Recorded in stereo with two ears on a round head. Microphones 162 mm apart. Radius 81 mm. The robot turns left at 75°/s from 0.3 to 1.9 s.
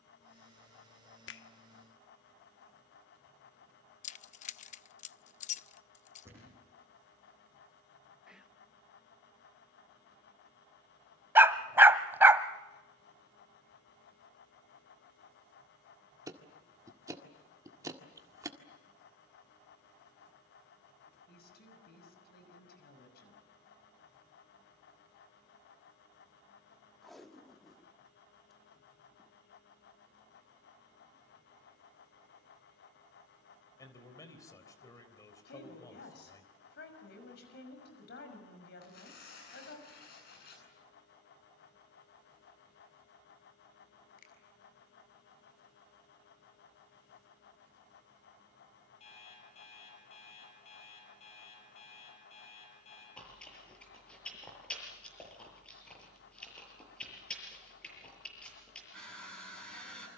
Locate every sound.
1.3 s a finger snap: 70° left (ahead or behind), 1.1 m; by 1.5 s 55° left (ahead or behind), 1.1 m
4.0 s keys jangling: 40° left (ahead or behind), 0.6 m
6.2 s a thud: 15° right (ahead or behind), 10 m
8.3 s whispering: 5° right (ahead or behind), 1.0 m
11.3 s a dog barking: 10° right (ahead or behind), 1.0 m
16.3 s ticking: 20° right (ahead or behind), 1.7 m
21.3 s a woman speaking: 60° left (ahead or behind), 6 m
27.0 s tape being pulled: centre (ahead or behind), 1.4 m
33.8 s a man speaking: 20° left (ahead or behind), 3.5 m
35.5 s a woman speaking: 65° left (ahead or behind), 6 m
38.8 s tearing paper: 60° left (ahead or behind), 9 m
44.2 s a finger snap: 50° left (ahead or behind), 5.5 m
49.0 s an alarm clock: 35° left (ahead or behind), 8.5 m
53.2 s chewing: 5° left (ahead or behind), 7 m
58.9 s crushing: 5° left (ahead or behind), 7.5 m